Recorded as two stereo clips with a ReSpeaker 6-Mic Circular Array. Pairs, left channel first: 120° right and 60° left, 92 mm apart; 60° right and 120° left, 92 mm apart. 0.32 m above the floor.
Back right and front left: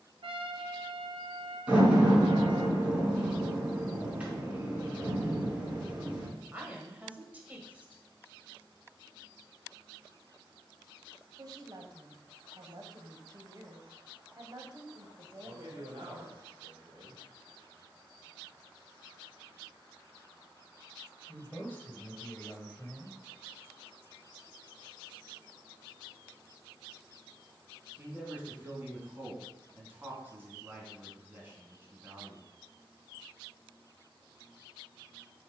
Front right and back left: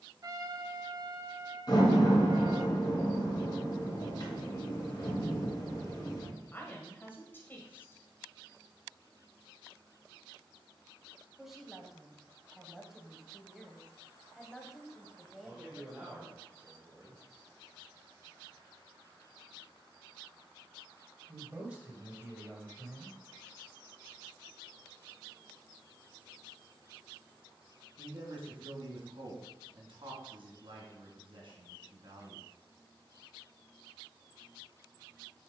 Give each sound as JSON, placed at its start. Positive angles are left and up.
{"t": 0.2, "sound": "a trumpet", "azimuth_deg": 70, "distance_m": 0.8}
{"t": 1.7, "sound": "a door slam", "azimuth_deg": -15, "distance_m": 3.0}
{"t": 6.5, "sound": "a woman speaking", "azimuth_deg": -5, "distance_m": 1.5}
{"t": 11.4, "sound": "a woman speaking", "azimuth_deg": 30, "distance_m": 1.3}
{"t": 15.4, "sound": "a man speaking", "azimuth_deg": 55, "distance_m": 1.9}
{"t": 21.3, "sound": "a man speaking", "azimuth_deg": -175, "distance_m": 1.8}
{"t": 28.0, "sound": "a man speaking", "azimuth_deg": 130, "distance_m": 3.0}